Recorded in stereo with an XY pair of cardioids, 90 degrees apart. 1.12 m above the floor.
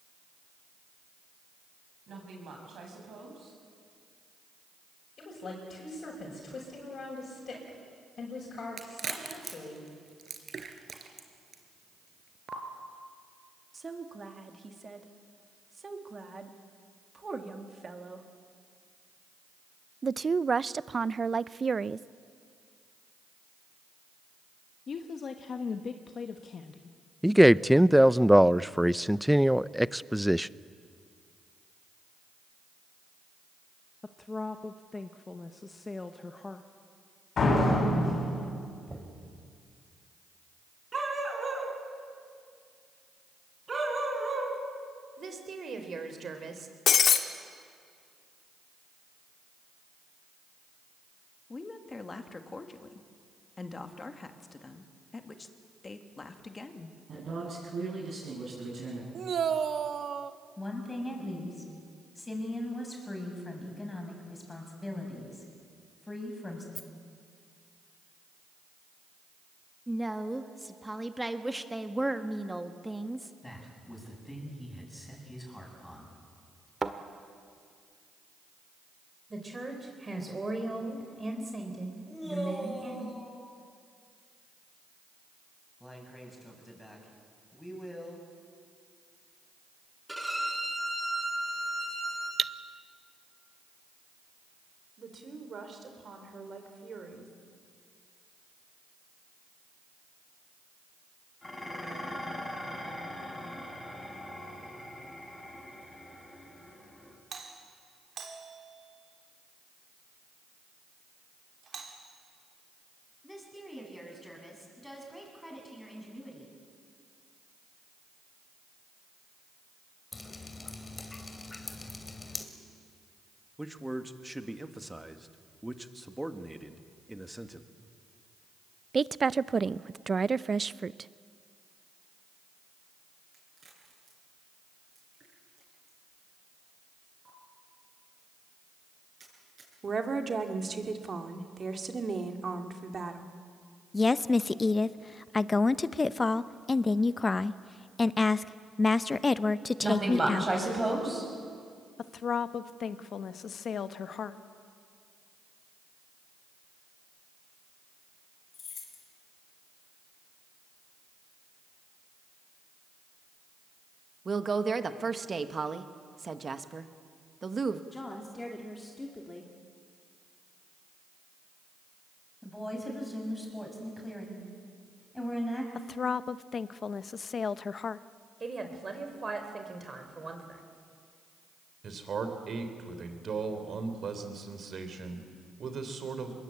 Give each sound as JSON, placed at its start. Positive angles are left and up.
{"t": 2.1, "sound": "a woman speaking", "azimuth_deg": -65, "distance_m": 7.5}
{"t": 5.2, "sound": "a woman speaking", "azimuth_deg": 55, "distance_m": 6.5}
{"t": 8.8, "sound": "a crack", "azimuth_deg": -50, "distance_m": 3.0}
{"t": 13.7, "sound": "a woman speaking", "azimuth_deg": -35, "distance_m": 2.5}
{"t": 20.0, "sound": "a woman speaking", "azimuth_deg": -35, "distance_m": 0.6}
{"t": 24.9, "sound": "a woman speaking", "azimuth_deg": 55, "distance_m": 1.2}
{"t": 27.2, "sound": "a man speaking", "azimuth_deg": 0, "distance_m": 0.5}
{"t": 34.0, "sound": "a woman speaking", "azimuth_deg": 25, "distance_m": 1.1}
{"t": 37.4, "sound": "a door slam", "azimuth_deg": 55, "distance_m": 7.0}
{"t": 38.9, "sound": "knocking", "azimuth_deg": 0, "distance_m": 5.0}
{"t": 40.9, "sound": "a dog barking", "azimuth_deg": -35, "distance_m": 5.5}
{"t": 45.2, "sound": "a woman speaking", "azimuth_deg": -50, "distance_m": 3.5}
{"t": 46.9, "sound": "breaking glass", "azimuth_deg": 65, "distance_m": 1.6}
{"t": 51.5, "sound": "a woman speaking", "azimuth_deg": 30, "distance_m": 2.0}
{"t": 57.1, "sound": "a man speaking", "azimuth_deg": -55, "distance_m": 8.0}
{"t": 59.1, "sound": "a man speaking", "azimuth_deg": -55, "distance_m": 1.6}
{"t": 60.6, "sound": "a woman speaking", "azimuth_deg": 20, "distance_m": 7.0}
{"t": 66.8, "sound": "a rattle", "azimuth_deg": -5, "distance_m": 1.5}
{"t": 69.9, "sound": "a woman speaking", "azimuth_deg": -10, "distance_m": 1.7}
{"t": 73.4, "sound": "a man speaking", "azimuth_deg": 10, "distance_m": 8.0}
{"t": 76.8, "sound": "a thud", "azimuth_deg": -35, "distance_m": 1.6}
{"t": 79.3, "sound": "a woman speaking", "azimuth_deg": -25, "distance_m": 4.0}
{"t": 82.1, "sound": "a man speaking", "azimuth_deg": 0, "distance_m": 8.0}
{"t": 85.8, "sound": "a man speaking", "azimuth_deg": 10, "distance_m": 8.0}
{"t": 90.1, "sound": "a violin", "azimuth_deg": -5, "distance_m": 9.0}
{"t": 92.4, "sound": "cutlery clinking", "azimuth_deg": -45, "distance_m": 0.5}
{"t": 95.0, "sound": "a woman speaking", "azimuth_deg": -50, "distance_m": 4.5}
{"t": 101.4, "sound": "dishes clattering", "azimuth_deg": 20, "distance_m": 6.0}
{"t": 107.3, "sound": "a doorbell", "azimuth_deg": -50, "distance_m": 4.0}
{"t": 113.2, "sound": "a woman speaking", "azimuth_deg": 5, "distance_m": 7.5}
{"t": 120.1, "sound": "dripping", "azimuth_deg": 30, "distance_m": 2.5}
{"t": 123.6, "sound": "a man speaking", "azimuth_deg": -5, "distance_m": 1.8}
{"t": 128.9, "sound": "a woman speaking", "azimuth_deg": -35, "distance_m": 0.6}
{"t": 133.3, "sound": "a crack", "azimuth_deg": -45, "distance_m": 8.5}
{"t": 139.8, "sound": "a woman speaking", "azimuth_deg": -40, "distance_m": 2.5}
{"t": 143.9, "sound": "a woman speaking", "azimuth_deg": 30, "distance_m": 0.8}
{"t": 149.8, "sound": "a woman speaking", "azimuth_deg": -20, "distance_m": 8.0}
{"t": 152.0, "sound": "a woman speaking", "azimuth_deg": 60, "distance_m": 1.2}
{"t": 158.5, "sound": "keys jangling", "azimuth_deg": 55, "distance_m": 6.5}
{"t": 164.2, "sound": "a woman speaking", "azimuth_deg": -35, "distance_m": 1.5}
{"t": 167.9, "sound": "a woman speaking", "azimuth_deg": 20, "distance_m": 2.5}
{"t": 172.4, "sound": "a woman speaking", "azimuth_deg": 15, "distance_m": 7.0}
{"t": 175.8, "sound": "a woman speaking", "azimuth_deg": 50, "distance_m": 0.7}
{"t": 178.4, "sound": "a woman speaking", "azimuth_deg": -30, "distance_m": 4.5}
{"t": 181.8, "sound": "a man speaking", "azimuth_deg": -50, "distance_m": 3.5}